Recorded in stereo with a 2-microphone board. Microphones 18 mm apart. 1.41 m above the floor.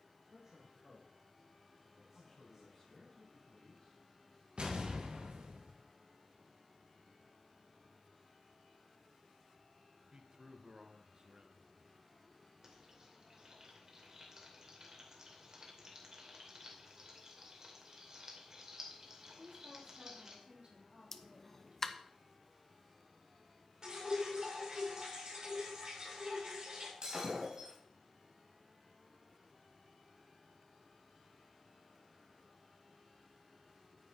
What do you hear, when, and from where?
0.3 s a man speaking: 20° right (ahead or behind), 2.5 m
2.1 s a man speaking: 20° left (ahead or behind), 6 m
4.6 s an explosion: 80° right, 2 m
10.1 s a man speaking: 45° right (ahead or behind), 1.2 m
12.6 s frying: 40° right (ahead or behind), 2.5 m
19.4 s a woman speaking: 65° right (ahead or behind), 3.5 m
21.1 s a pop: 15° left (ahead or behind), 0.7 m
23.8 s dripping: 45° right (ahead or behind), 6 m
27.0 s breaking glass: 40° right (ahead or behind), 4 m